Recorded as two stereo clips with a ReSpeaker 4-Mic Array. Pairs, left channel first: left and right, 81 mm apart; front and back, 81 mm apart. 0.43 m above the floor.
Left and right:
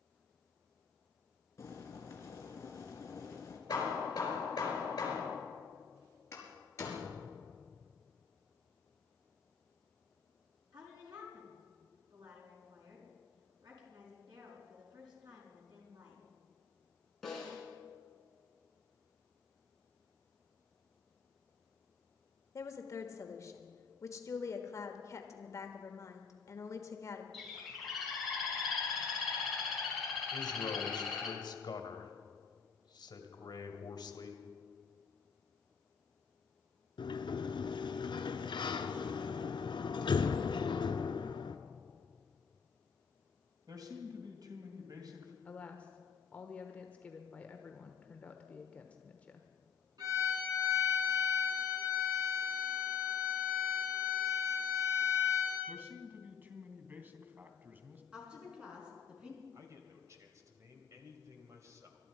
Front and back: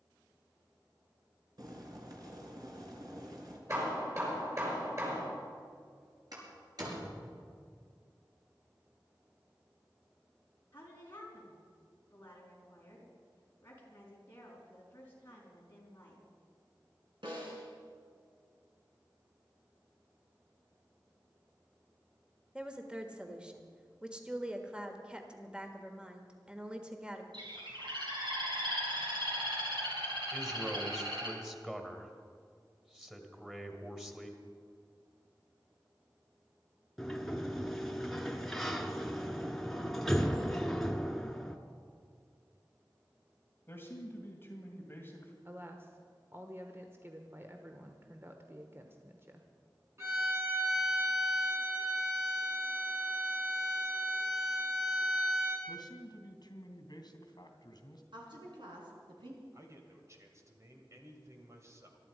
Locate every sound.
1.6 s boiling: 145° left, 3 m
3.7 s hammering: 130° left, 6 m
6.3 s a door slam: 145° left, 5 m
10.7 s a woman speaking: 65° right, 5 m
17.2 s a snare drum: 175° left, 4.5 m
22.6 s a woman speaking: 110° left, 1.4 m
27.3 s a bird: straight behind, 4 m
30.3 s a man speaking: 95° left, 2.0 m
37.0 s a sliding door: 85° left, 1.1 m
43.7 s a man speaking: 60° right, 2.5 m
45.5 s a woman speaking: 150° left, 1.1 m
50.0 s a violin: 125° right, 5 m
55.7 s a man speaking: 30° right, 2.5 m
58.1 s a woman speaking: 170° right, 4.5 m
59.5 s a man speaking: 135° right, 2.5 m